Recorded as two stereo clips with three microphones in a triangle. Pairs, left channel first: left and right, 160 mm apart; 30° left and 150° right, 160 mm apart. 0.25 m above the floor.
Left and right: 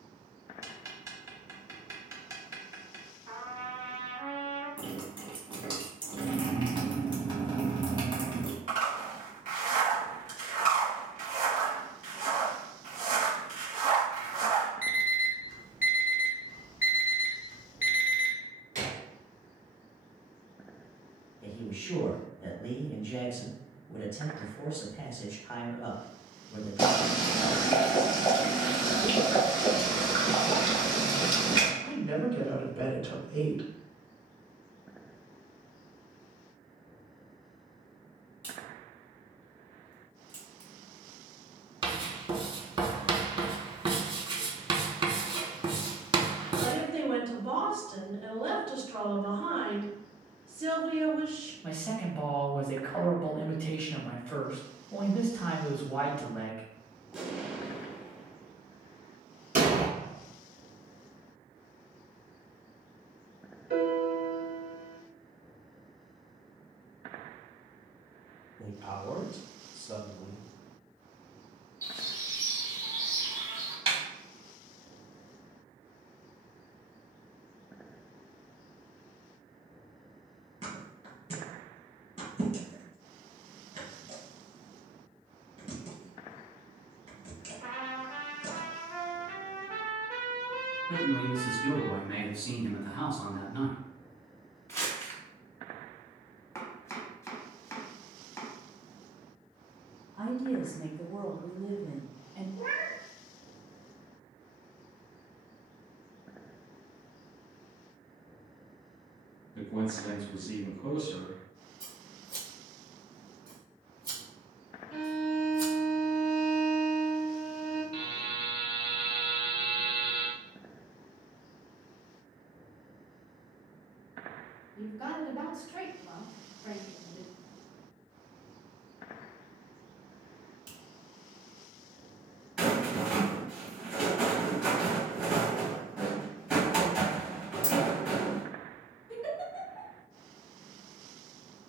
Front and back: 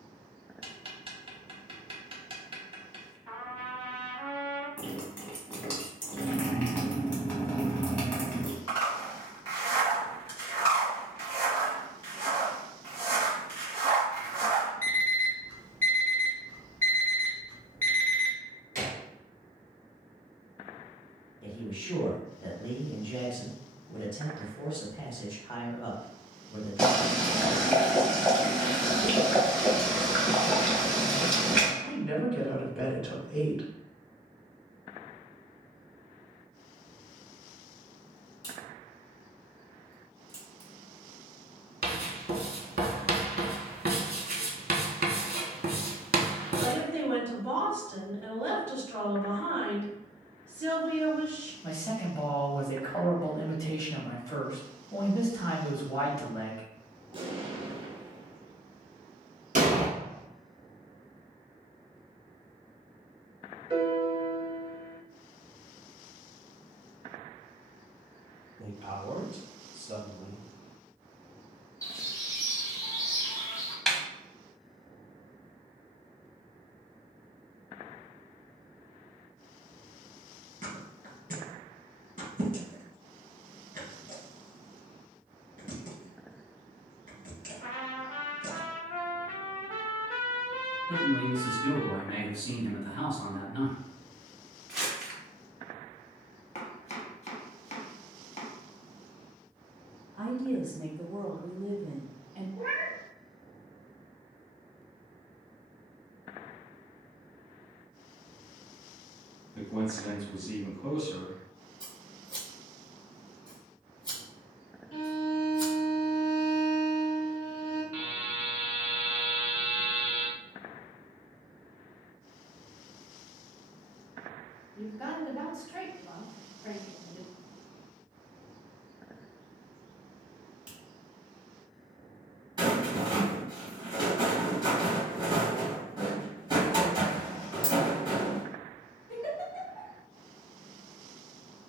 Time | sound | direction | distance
0.6 | ticking | 145° right | 0.6 m
3.3 | a trumpet | 80° right | 1.5 m
4.8 | dripping | 50° right | 1.3 m
8.7 | a zipper | 100° right | 1.6 m
14.8 | an alarm clock | 105° left | 0.8 m
18.8 | a gunshot | 125° right | 0.9 m
21.4 | a man speaking | 30° left | 1.1 m
26.8 | boiling | 110° left | 0.9 m
31.8 | a woman speaking | 70° right | 1.4 m
38.4 | a crack | 25° left | 1.2 m
41.8 | writing | 150° right | 0.5 m
46.6 | a woman speaking | 90° right | 1.8 m
51.6 | a man speaking | 20° left | 1.0 m
57.1 | an explosion | 175° right | 0.6 m
59.5 | an explosion | 115° right | 1.1 m
63.7 | a piano | 95° right | 0.5 m
68.6 | a man speaking | 140° right | 1.5 m
71.8 | a bird | 35° right | 0.7 m
73.9 | a snare drum | 60° right | 0.5 m
80.6 | a thud | 130° right | 1.7 m
87.6 | a trumpet | 115° right | 1.6 m
90.9 | a man speaking | 15° left | 1.8 m
94.7 | crumpling | 130° left | 1.6 m
96.5 | chopping | 25° left | 0.6 m
100.1 | a woman speaking | 125° right | 1.9 m
102.6 | a cat meowing | 130° right | 1.3 m
109.5 | a man speaking | 120° left | 1.6 m
111.8 | scissors | 90° right | 1.4 m
114.9 | a violin | 10° right | 1.1 m
117.9 | a buzzer | 135° left | 0.8 m
124.8 | a woman speaking | 65° right | 1.5 m
130.7 | a finger snap | 75° right | 1.5 m
132.6 | a rattle | 170° right | 1.4 m
137.6 | a dropped coin | 95° right | 1.7 m
139.1 | a giggle | 95° left | 1.5 m